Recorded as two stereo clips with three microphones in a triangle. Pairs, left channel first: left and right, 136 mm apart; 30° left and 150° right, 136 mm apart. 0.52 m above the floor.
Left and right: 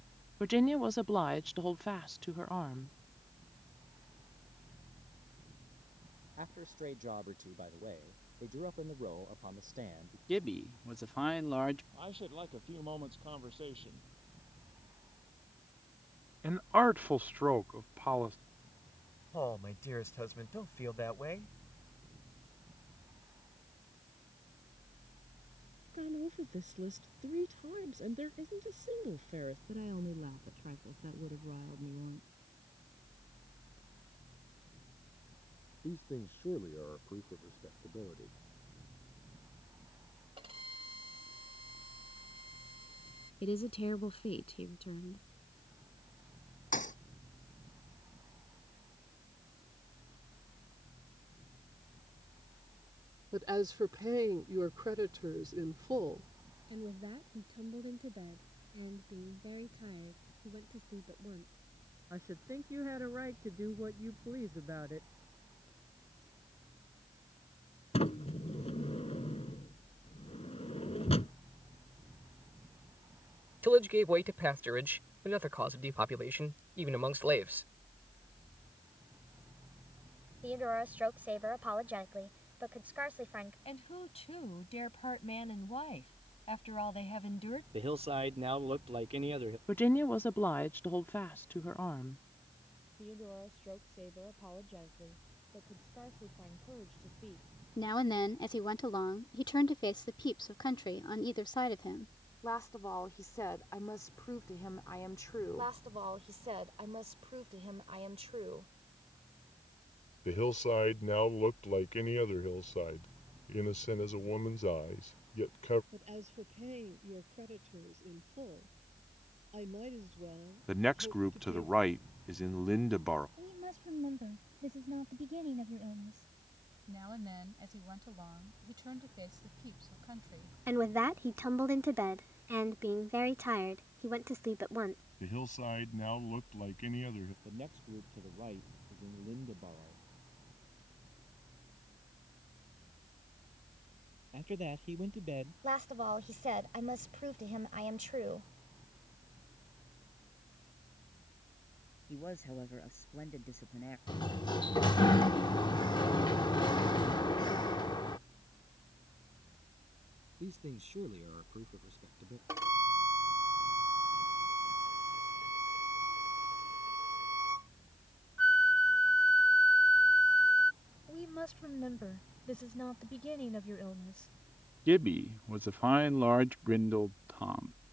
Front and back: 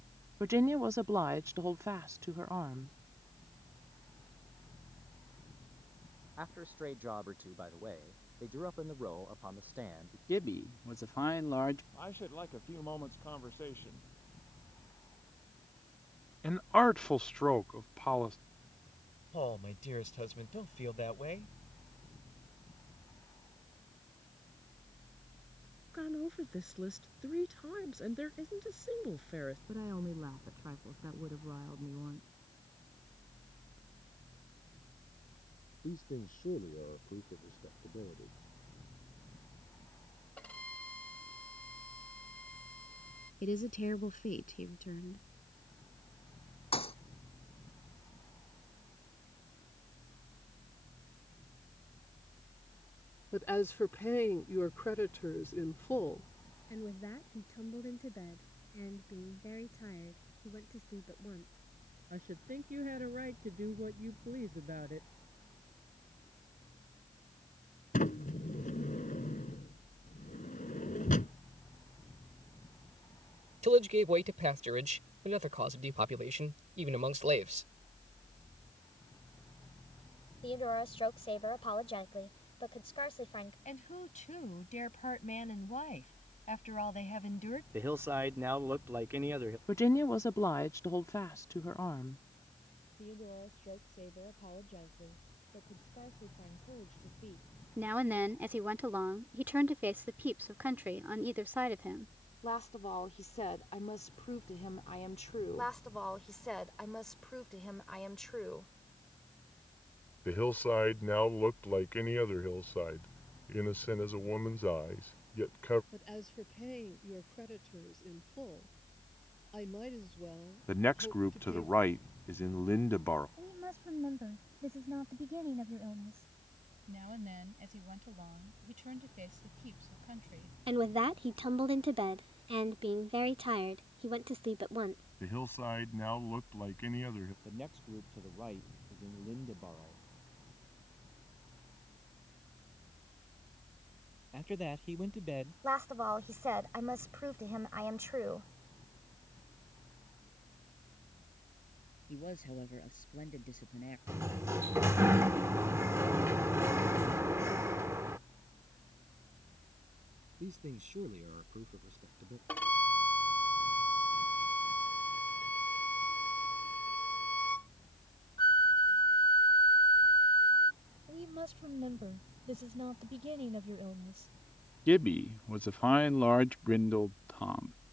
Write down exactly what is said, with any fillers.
Virginia was obliged to hold fast to her arm. After a stray job or two by the way, they drew up in the row upon the stand. Gibby was a fine large... I should like a few moments' conversation. An artful stroke of policy. Paul, my dearest husband, don't feel that way. I've gone over this list three times, and there isn't a single Ferris. But I only laugh at trifles that would have riled me once. These things surely are a proof of respectability. It is a terrible fate, he returned. But as for paying your creditors in full... And with that, he tumbled into bed, and being very tired, he went to sleep at once. I should think you had a right to do what you please about it. Tillage gave way to pasturage, another cause of depopulation, even among slaves. Theodora stroked Saber apologetically, but could scarcely find... And who, too, dare part man and wife, after all they have endured? The hillside now looked like any other hill. Virginia was obliged to hold fast to her arm. Theodora stroked Saber apologetically, but could scarcely find courage to speak. Now and then, as he went along, he turned to face the peeps of country on either side of him. Last of all, he said, I must prove to him I am true. Last of all, he said, I must prove to him I am true. The hillside now looked like any other hillside, innocent as a woman's eyes, yet covered. But as for paying your creditors in full, I might as well... The next group to, to the right is in Lindaborough. And you must remember, this is not the beginning of your illness. Now and then, as he went along, he turned to face the peeps of country. And with that, he tumbled into bed, and being very tired, he went to sleep at once. The hillside now looked like any other hill. The next group to the right is in Lindaborough. After that, he went to bed. Last of all, he said, I must prove to him I am true. He was, however, a splendid disciplinarian. These things surely are a proof of respectability. We must remember, this is not the beginning of your illness. Gibby was a fine, large, brindled Tom.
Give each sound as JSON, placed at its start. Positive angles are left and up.
{"t": 0.4, "sound": "a woman speaking", "azimuth_deg": 180}
{"t": 6.4, "sound": "a man speaking", "azimuth_deg": -70}
{"t": 10.3, "sound": "a man speaking", "azimuth_deg": 5}
{"t": 11.9, "sound": "a man speaking", "azimuth_deg": -45}
{"t": 16.4, "sound": "a man speaking", "azimuth_deg": -45}
{"t": 19.3, "sound": "a man speaking", "azimuth_deg": 20}
{"t": 25.9, "sound": "a woman speaking", "azimuth_deg": -65}
{"t": 29.7, "sound": "a woman speaking", "azimuth_deg": -80}
{"t": 35.8, "sound": "a man speaking", "azimuth_deg": 15}
{"t": 40.4, "sound": "a violin", "azimuth_deg": -50}
{"t": 43.4, "sound": "a woman speaking", "azimuth_deg": 45}
{"t": 46.7, "sound": "a thud", "azimuth_deg": 75}
{"t": 53.3, "sound": "a woman speaking", "azimuth_deg": -40}
{"t": 56.7, "sound": "a woman speaking", "azimuth_deg": -40}
{"t": 62.1, "sound": "a woman speaking", "azimuth_deg": -160}
{"t": 67.9, "sound": "a sliding door", "azimuth_deg": 50}
{"t": 73.6, "sound": "a man speaking", "azimuth_deg": -165}
{"t": 80.4, "sound": "a woman speaking", "azimuth_deg": -15}
{"t": 83.7, "sound": "a woman speaking", "azimuth_deg": 50}
{"t": 87.7, "sound": "a man speaking", "azimuth_deg": -85}
{"t": 89.7, "sound": "a woman speaking", "azimuth_deg": 45}
{"t": 93.0, "sound": "a woman speaking", "azimuth_deg": 0}
{"t": 97.8, "sound": "a woman speaking", "azimuth_deg": 135}
{"t": 102.4, "sound": "a woman speaking", "azimuth_deg": 30}
{"t": 105.6, "sound": "a woman speaking", "azimuth_deg": -55}
{"t": 110.2, "sound": "a man speaking", "azimuth_deg": 105}
{"t": 115.9, "sound": "a woman speaking", "azimuth_deg": -60}
{"t": 120.7, "sound": "a man speaking", "azimuth_deg": -10}
{"t": 123.4, "sound": "a woman speaking", "azimuth_deg": -80}
{"t": 126.9, "sound": "a woman speaking", "azimuth_deg": -150}
{"t": 130.7, "sound": "a woman speaking", "azimuth_deg": -155}
{"t": 135.2, "sound": "a man speaking", "azimuth_deg": 105}
{"t": 137.4, "sound": "a man speaking", "azimuth_deg": -65}
{"t": 144.3, "sound": "a man speaking", "azimuth_deg": -60}
{"t": 145.6, "sound": "a woman speaking", "azimuth_deg": -80}
{"t": 152.1, "sound": "a man speaking", "azimuth_deg": 15}
{"t": 154.1, "sound": "a sliding door", "azimuth_deg": 145}
{"t": 160.4, "sound": "a man speaking", "azimuth_deg": -125}
{"t": 162.5, "sound": "a violin", "azimuth_deg": -40}
{"t": 168.4, "sound": "a flute", "azimuth_deg": 15}
{"t": 171.1, "sound": "a woman speaking", "azimuth_deg": 170}
{"t": 174.9, "sound": "a man speaking", "azimuth_deg": -35}